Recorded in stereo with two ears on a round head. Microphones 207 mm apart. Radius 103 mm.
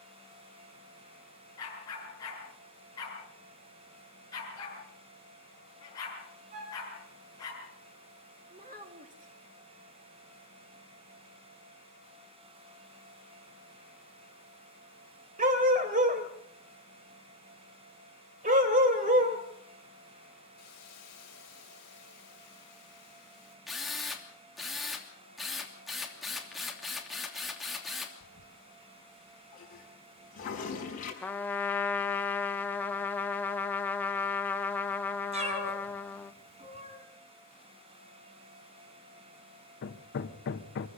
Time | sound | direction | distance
1.6 | a dog barking | 20° left (ahead or behind) | 7.5 m
6.5 | a flute | 35° right (ahead or behind) | 6 m
8.5 | a child speaking | 35° right (ahead or behind) | 3 m
15.4 | a dog barking | 35° right (ahead or behind) | 2.5 m
20.6 | a hiss | 65° left (ahead or behind) | 4.5 m
23.7 | a drill | centre (ahead or behind) | 3 m
28.2 | a toilet flushing | 40° left (ahead or behind) | 6 m
31.2 | a trumpet | 10° left (ahead or behind) | 0.8 m
35.3 | a cat meowing | 30° right (ahead or behind) | 3 m
39.8 | hammering | 50° left (ahead or behind) | 1.2 m